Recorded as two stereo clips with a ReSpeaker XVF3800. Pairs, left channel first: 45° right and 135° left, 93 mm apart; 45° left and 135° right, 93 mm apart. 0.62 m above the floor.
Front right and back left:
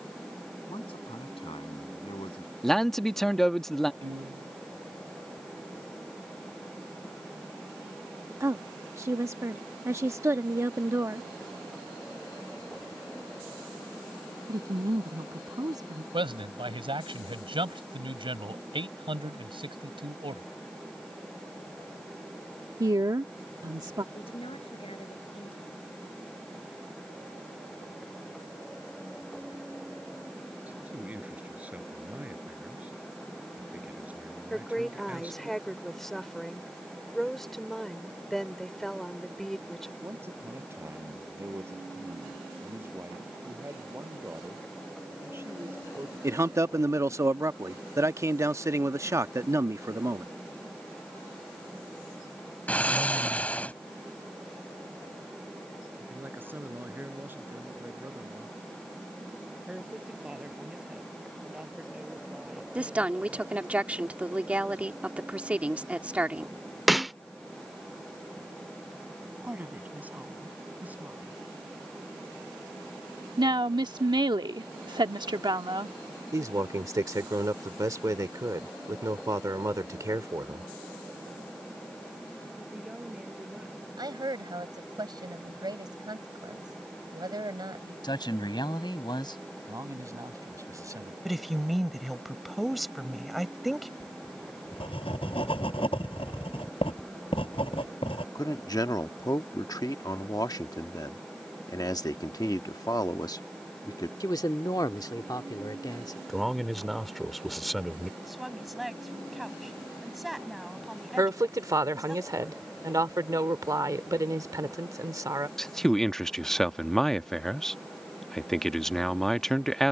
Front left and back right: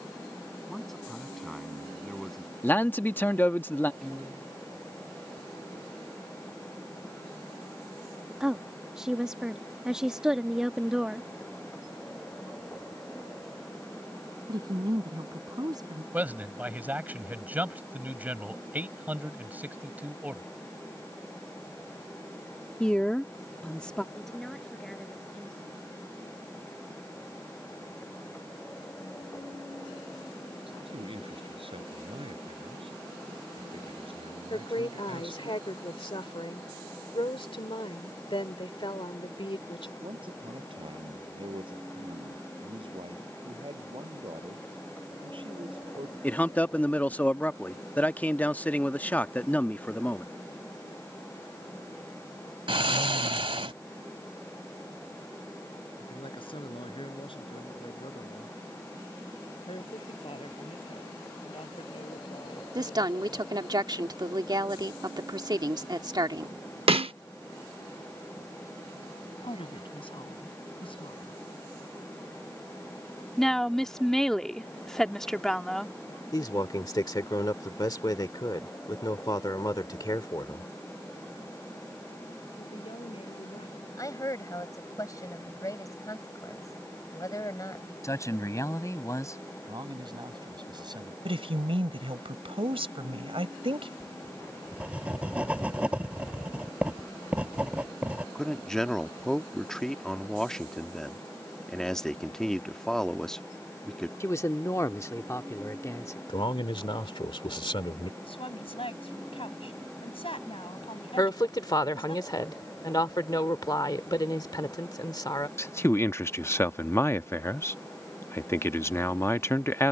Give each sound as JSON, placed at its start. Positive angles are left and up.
{"t": 0.7, "sound": "a man speaking", "azimuth_deg": -45}
{"t": 2.6, "sound": "a man speaking", "azimuth_deg": 30}
{"t": 4.0, "sound": "a piano", "azimuth_deg": 130}
{"t": 8.4, "sound": "a woman speaking", "azimuth_deg": 150}
{"t": 14.5, "sound": "a woman speaking", "azimuth_deg": 180}
{"t": 16.1, "sound": "a man speaking", "azimuth_deg": 155}
{"t": 22.8, "sound": "a woman speaking", "azimuth_deg": 120}
{"t": 24.1, "sound": "a woman speaking", "azimuth_deg": -40}
{"t": 30.7, "sound": "a man speaking", "azimuth_deg": -150}
{"t": 34.5, "sound": "a woman speaking", "azimuth_deg": 40}
{"t": 40.0, "sound": "a man speaking", "azimuth_deg": -160}
{"t": 46.2, "sound": "a man speaking", "azimuth_deg": 105}
{"t": 52.7, "sound": "snoring", "azimuth_deg": -120}
{"t": 56.0, "sound": "a man speaking", "azimuth_deg": 65}
{"t": 59.7, "sound": "a woman speaking", "azimuth_deg": 55}
{"t": 62.8, "sound": "a woman speaking", "azimuth_deg": -155}
{"t": 66.9, "sound": "a snare drum", "azimuth_deg": -135}
{"t": 69.4, "sound": "a woman speaking", "azimuth_deg": 60}
{"t": 73.4, "sound": "a woman speaking", "azimuth_deg": 130}
{"t": 76.3, "sound": "a man speaking", "azimuth_deg": 85}
{"t": 82.6, "sound": "a woman speaking", "azimuth_deg": 55}
{"t": 84.0, "sound": "a woman speaking", "azimuth_deg": 95}
{"t": 88.0, "sound": "a man speaking", "azimuth_deg": -10}
{"t": 89.6, "sound": "a man speaking", "azimuth_deg": -175}
{"t": 91.2, "sound": "a woman speaking", "azimuth_deg": -135}
{"t": 94.0, "sound": "writing", "azimuth_deg": -60}
{"t": 98.3, "sound": "a man speaking", "azimuth_deg": -40}
{"t": 104.2, "sound": "a man speaking", "azimuth_deg": -10}
{"t": 106.3, "sound": "a man speaking", "azimuth_deg": 45}
{"t": 108.2, "sound": "a woman speaking", "azimuth_deg": 45}
{"t": 111.2, "sound": "a woman speaking", "azimuth_deg": 85}
{"t": 115.6, "sound": "a man speaking", "azimuth_deg": 35}